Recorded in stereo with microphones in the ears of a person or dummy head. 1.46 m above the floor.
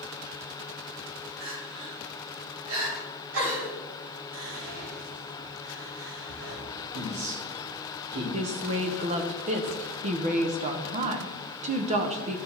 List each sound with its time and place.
1.4 s crying: 75° right (ahead or behind), 2.5 m
4.3 s whispering: 85° right, 1.5 m
6.9 s a man speaking: 75° right (ahead or behind), 3.5 m
8.3 s a woman speaking: 40° right (ahead or behind), 0.7 m